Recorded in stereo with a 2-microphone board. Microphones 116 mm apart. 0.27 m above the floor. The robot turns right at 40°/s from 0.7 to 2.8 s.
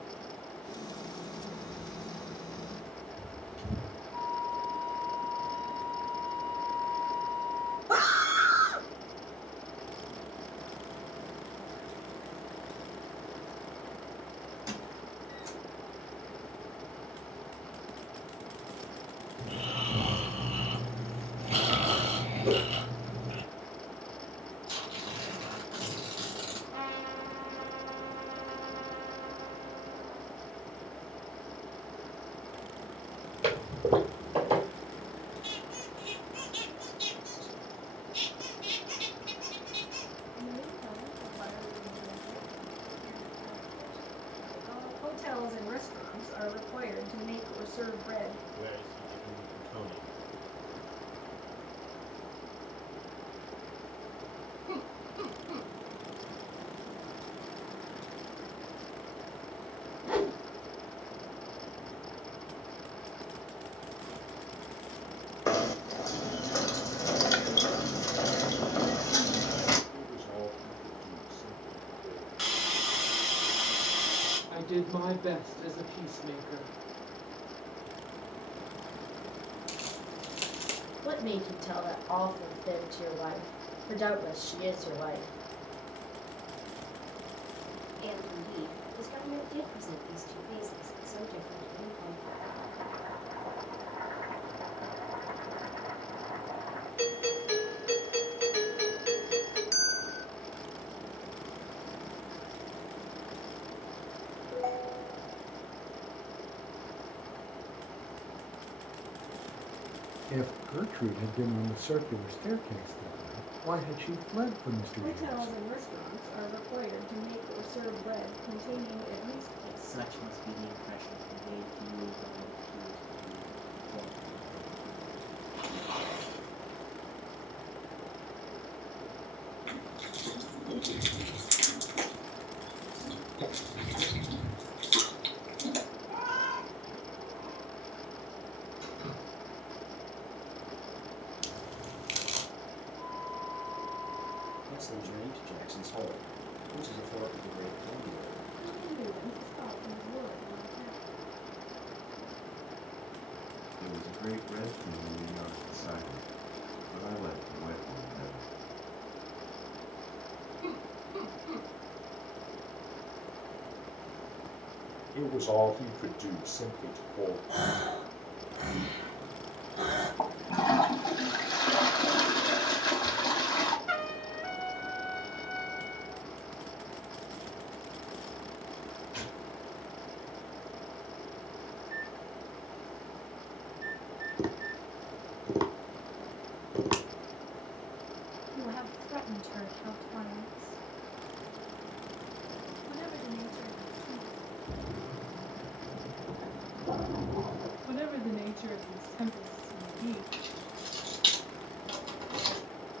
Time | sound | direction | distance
1.4 | footsteps | 75° right (ahead or behind) | 1.2 m
4.1 | a flute | 15° left (ahead or behind) | 1.1 m
7.9 | a scream | 20° right (ahead or behind) | 1.1 m
14.7 | a squeak | 30° right (ahead or behind) | 1.8 m
19.4 | snoring | 75° right (ahead or behind) | 1.1 m
22.4 | a whoosh | 55° right (ahead or behind) | 2.5 m
24.7 | tearing paper | 40° right (ahead or behind) | 2 m
26.7 | a trumpet | 30° right (ahead or behind) | 2.5 m
33.4 | a toilet flushing | 60° right (ahead or behind) | 3 m
35.4 | a squeak | 50° right (ahead or behind) | 2 m
40.3 | a woman speaking | 25° right (ahead or behind) | 2.0 m
45.0 | a woman speaking | 10° left (ahead or behind) | 1.6 m
48.5 | a man speaking | 55° right (ahead or behind) | 3 m
54.7 | laughter | 40° right (ahead or behind) | 2.5 m
60.0 | a whoosh | 10° right (ahead or behind) | 0.7 m
65.5 | knocking | 30° left (ahead or behind) | 0.7 m
69.9 | a man speaking | 60° right (ahead or behind) | 3 m
72.4 | a hiss | 5° right (ahead or behind) | 1.3 m
74.5 | a woman speaking | 50° right (ahead or behind) | 3 m
79.7 | a crack | 55° left (ahead or behind) | 1.2 m
81.0 | a woman speaking | 35° left (ahead or behind) | 1.7 m
88.0 | a woman speaking | 35° right (ahead or behind) | 3 m
92.2 | chopping | 45° right (ahead or behind) | 2.5 m
97.0 | a doorbell | 20° right (ahead or behind) | 1.5 m
99.7 | a bell | 25° left (ahead or behind) | 0.6 m
104.5 | a ringtone | 20° right (ahead or behind) | 1.1 m
110.3 | a man speaking | 15° right (ahead or behind) | 0.9 m
115.0 | a woman speaking | 65° right (ahead or behind) | 3 m
119.6 | a man speaking | 30° right (ahead or behind) | 2.5 m
125.5 | tearing paper | 70° right (ahead or behind) | 4 m
129.7 | crushing | 75° right (ahead or behind) | 2.5 m
136.1 | a cat meowing | 75° right (ahead or behind) | 2.5 m
138.8 | dripping | 55° right (ahead or behind) | 3 m
141.4 | a crack | 70° right (ahead or behind) | 0.7 m
143.0 | a flute | 70° right (ahead or behind) | 0.9 m
144.7 | a man speaking | 60° right (ahead or behind) | 4 m
148.6 | a woman speaking | 55° right (ahead or behind) | 1.4 m
153.8 | a man speaking | 20° left (ahead or behind) | 2 m
160.6 | laughter | 50° right (ahead or behind) | 2.5 m
165.2 | a man speaking | 25° left (ahead or behind) | 1.0 m
167.5 | a gasp | 70° right (ahead or behind) | 3 m
170.2 | a toilet flushing | 35° left (ahead or behind) | 0.8 m
173.9 | a trumpet | centre (ahead or behind) | 1.6 m
179.1 | tearing paper | 15° right (ahead or behind) | 2.0 m
181.8 | a microwave | 30° right (ahead or behind) | 0.8 m
184.4 | tapping | 40° right (ahead or behind) | 0.6 m
186.9 | a finger snap | 15° left (ahead or behind) | 1.2 m
188.6 | a woman speaking | 15° right (ahead or behind) | 1.2 m
192.9 | a woman speaking | 35° left (ahead or behind) | 1.8 m
194.7 | a splash | 50° right (ahead or behind) | 2.5 m
197.9 | a woman speaking | 20° right (ahead or behind) | 1.0 m
200.3 | keys jangling | 45° right (ahead or behind) | 1.3 m